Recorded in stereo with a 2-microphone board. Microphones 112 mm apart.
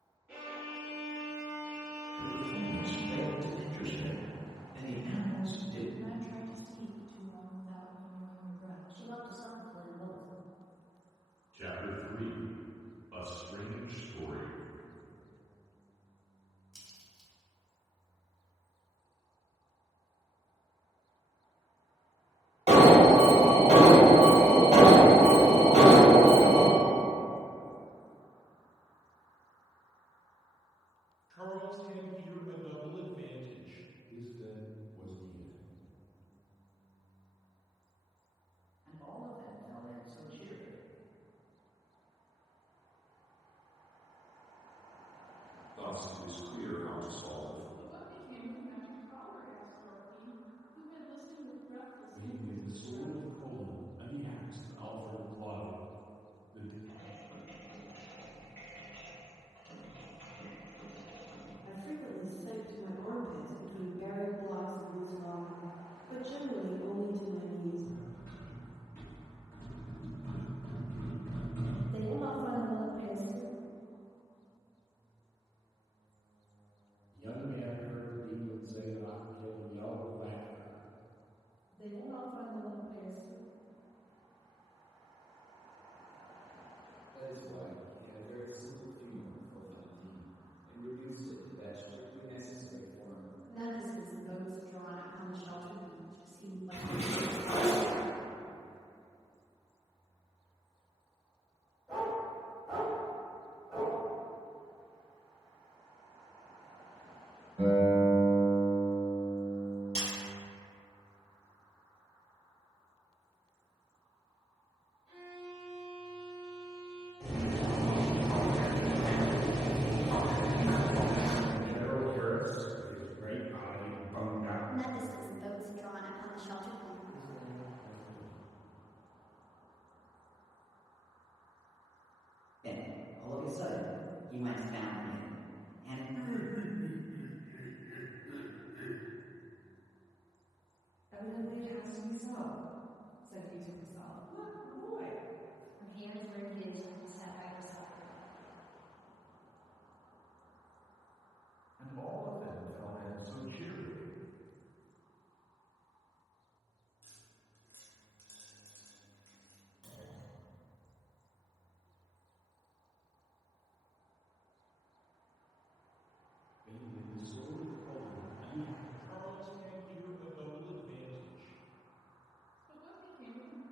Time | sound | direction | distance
0.3 | a violin | 15° right (ahead or behind) | 1.2 m
2.2 | a man speaking | 50° left (ahead or behind) | 1.4 m
5.9 | a woman speaking | 70° left (ahead or behind) | 1.2 m
8.9 | a woman speaking | 35° left (ahead or behind) | 1.9 m
11.5 | a man speaking | 15° right (ahead or behind) | 0.9 m
16.7 | a crack | 5° left (ahead or behind) | 0.6 m
22.7 | an alarm | 80° right | 0.6 m
31.3 | a man speaking | centre (ahead or behind) | 0.6 m
34.1 | a man speaking | 40° left (ahead or behind) | 0.9 m
38.9 | a man speaking | 10° left (ahead or behind) | 1.1 m
45.8 | a man speaking | 50° left (ahead or behind) | 0.7 m
47.8 | a woman speaking | 45° left (ahead or behind) | 1.6 m
52.1 | a man speaking | 45° right (ahead or behind) | 0.5 m
56.9 | typing on a keyboard | 20° left (ahead or behind) | 1.0 m
61.6 | a woman speaking | 75° left (ahead or behind) | 0.7 m
67.8 | cutlery clinking | 20° left (ahead or behind) | 1.0 m
71.8 | a woman speaking | 65° right (ahead or behind) | 0.5 m
77.1 | a man speaking | 50° right (ahead or behind) | 0.8 m
81.7 | a woman speaking | 55° left (ahead or behind) | 0.7 m
87.1 | a man speaking | 60° left (ahead or behind) | 1.1 m
93.5 | a woman speaking | centre (ahead or behind) | 1.3 m
96.7 | a splash | 80° left | 0.9 m
101.9 | a dog barking | centre (ahead or behind) | 1.7 m
107.6 | a guitar | 55° right (ahead or behind) | 1.2 m
110.0 | breaking glass | 65° left (ahead or behind) | 1.5 m
115.1 | a violin | 70° left (ahead or behind) | 1.6 m
117.2 | boiling | 5° left (ahead or behind) | 1.5 m
121.5 | a man speaking | 20° left (ahead or behind) | 1.8 m
124.7 | a woman speaking | 5° right (ahead or behind) | 0.5 m
127.1 | a man speaking | 25° right (ahead or behind) | 0.6 m
132.6 | a man speaking | 35° left (ahead or behind) | 1.5 m
136.1 | laughter | 25° left (ahead or behind) | 1.3 m
141.1 | a woman speaking | 25° left (ahead or behind) | 0.7 m
144.3 | a woman speaking | 45° left (ahead or behind) | 0.8 m
145.8 | a woman speaking | 40° left (ahead or behind) | 1.2 m
151.8 | a man speaking | 15° left (ahead or behind) | 0.6 m
157.0 | tapping | 15° left (ahead or behind) | 0.7 m
159.8 | a clunk | 5° right (ahead or behind) | 0.9 m
166.6 | a man speaking | 10° right (ahead or behind) | 0.7 m
169.0 | a man speaking | 5° left (ahead or behind) | 1.1 m
172.7 | a woman speaking | 25° right (ahead or behind) | 0.5 m